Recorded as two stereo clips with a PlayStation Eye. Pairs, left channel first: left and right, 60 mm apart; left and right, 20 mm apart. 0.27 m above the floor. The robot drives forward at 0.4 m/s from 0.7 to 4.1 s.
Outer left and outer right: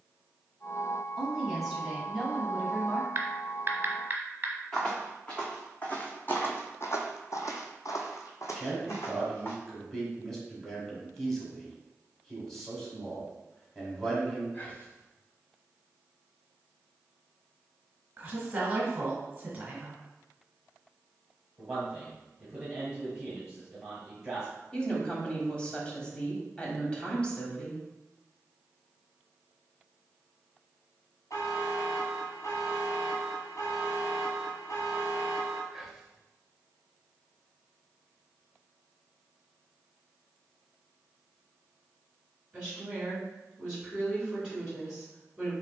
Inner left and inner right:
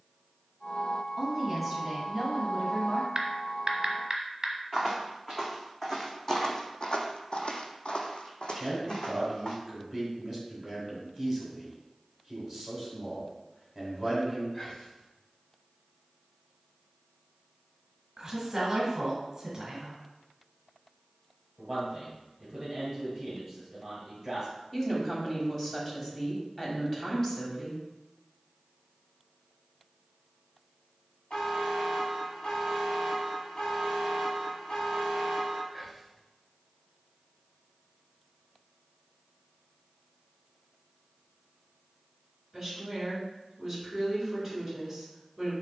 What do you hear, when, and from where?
1.2 s a woman speaking: 5° right (ahead or behind), 1.7 m
3.1 s typing on a keyboard: 50° right (ahead or behind), 0.6 m; by 4.5 s 35° right (ahead or behind), 0.8 m
4.7 s footsteps: 15° left (ahead or behind), 1.6 m; by 9.6 s 45° left (ahead or behind), 1.3 m
8.6 s a man speaking: 5° left (ahead or behind), 1.8 m
14.5 s whispering: 35° left (ahead or behind), 1.3 m
18.2 s a woman speaking: 20° right (ahead or behind), 1.6 m
21.6 s a man speaking: 15° right (ahead or behind), 1.5 m
24.7 s a woman speaking: 20° left (ahead or behind), 1.2 m
31.3 s a buzzer: 70° left (ahead or behind), 1.4 m
35.7 s whispering: centre (ahead or behind), 1.2 m
42.5 s a woman speaking: 5° right (ahead or behind), 2.5 m